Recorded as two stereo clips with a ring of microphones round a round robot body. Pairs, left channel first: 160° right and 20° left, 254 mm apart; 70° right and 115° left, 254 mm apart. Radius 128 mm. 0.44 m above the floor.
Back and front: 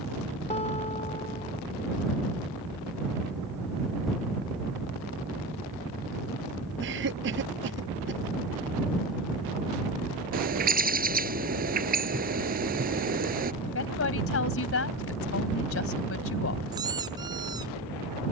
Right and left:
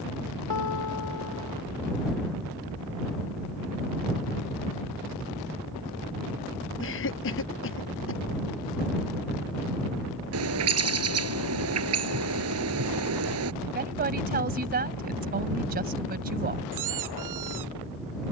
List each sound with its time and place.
0.5 s a guitar: 90° right
6.8 s a cough: 25° right
10.3 s a bird: 80° left
13.6 s a woman speaking: 165° left
16.7 s a squeak: 100° left